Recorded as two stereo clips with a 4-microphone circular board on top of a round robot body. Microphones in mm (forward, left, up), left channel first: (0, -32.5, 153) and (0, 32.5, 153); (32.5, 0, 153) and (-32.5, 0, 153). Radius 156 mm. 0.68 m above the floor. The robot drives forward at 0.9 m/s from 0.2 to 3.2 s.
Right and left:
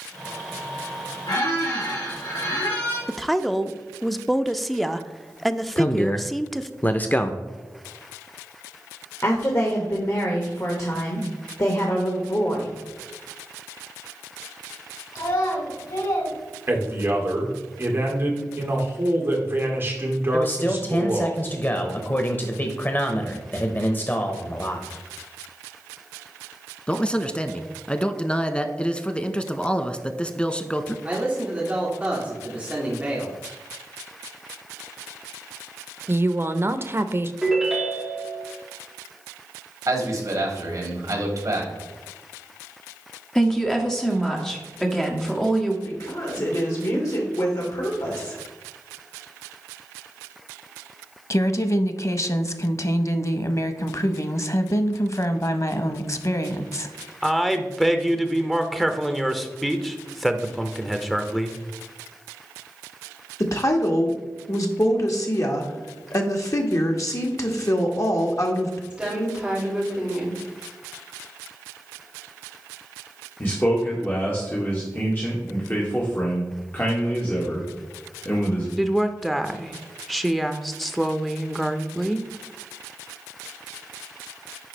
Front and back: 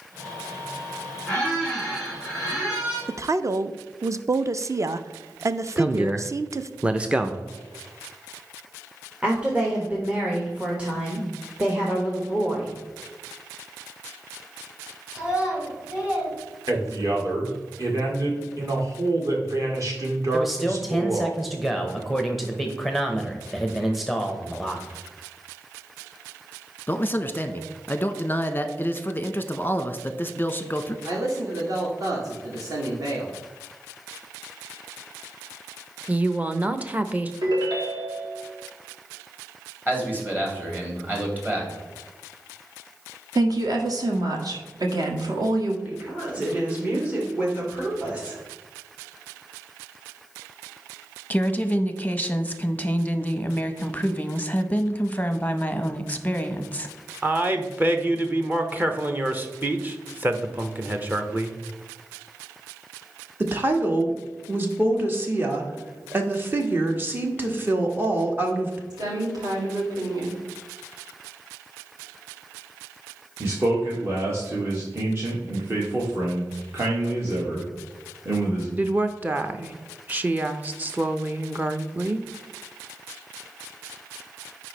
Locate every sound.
1.3 s a squeak: 75° right, 3 m; by 3.0 s 105° right, 3 m
3.1 s a woman speaking: 175° right, 0.5 m
5.8 s a man speaking: 125° right, 0.7 m
9.2 s a woman speaking: 115° right, 1.5 m
15.2 s a child speaking: 105° right, 3.5 m
16.7 s a man speaking: 145° left, 2 m
20.3 s a man speaking: 95° right, 1.1 m
26.9 s a man speaking: 30° right, 0.9 m
31.1 s a man speaking: 160° left, 1.6 m
36.1 s a woman speaking: 120° left, 0.8 m
37.4 s a ringtone: straight behind, 2.5 m
39.9 s a man speaking: 120° left, 2.5 m
43.4 s a woman speaking: 170° right, 1.7 m
45.9 s a woman speaking: 115° right, 2.5 m
51.3 s a woman speaking: 65° right, 0.9 m
57.2 s a man speaking: 175° right, 1.1 m
63.4 s a woman speaking: 125° right, 1.5 m
68.9 s a woman speaking: 170° left, 3 m
73.4 s a man speaking: 140° right, 1.8 m
78.8 s a woman speaking: 175° right, 0.9 m